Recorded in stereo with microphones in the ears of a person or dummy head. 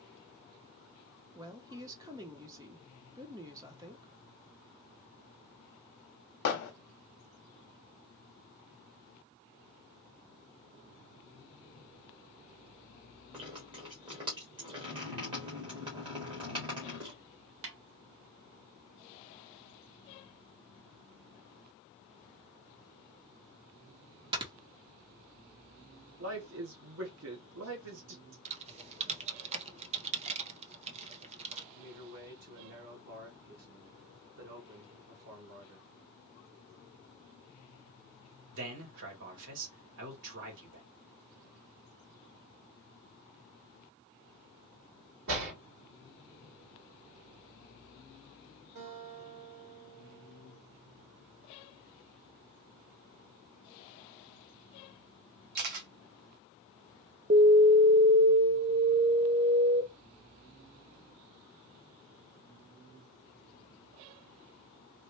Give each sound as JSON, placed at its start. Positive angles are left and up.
{"t": 1.4, "sound": "a woman speaking", "side_deg": -20, "distance_m": 0.8}
{"t": 6.5, "sound": "hammering", "side_deg": 55, "distance_m": 1.0}
{"t": 13.3, "sound": "dripping", "side_deg": -20, "distance_m": 1.1}
{"t": 17.6, "sound": "a snare drum", "side_deg": -70, "distance_m": 0.9}
{"t": 24.3, "sound": "snoring", "side_deg": -25, "distance_m": 1.4}
{"t": 26.2, "sound": "a woman speaking", "side_deg": -70, "distance_m": 0.9}
{"t": 28.4, "sound": "typing on a keyboard", "side_deg": -35, "distance_m": 0.8}
{"t": 31.8, "sound": "a man speaking", "side_deg": -50, "distance_m": 1.1}
{"t": 38.5, "sound": "a man speaking", "side_deg": -70, "distance_m": 2.0}
{"t": 45.3, "sound": "a door slam", "side_deg": -65, "distance_m": 2.0}
{"t": 48.8, "sound": "a guitar", "side_deg": -40, "distance_m": 1.6}
{"t": 55.5, "sound": "a camera shutter", "side_deg": -50, "distance_m": 0.8}
{"t": 57.3, "sound": "an alarm", "side_deg": -40, "distance_m": 0.7}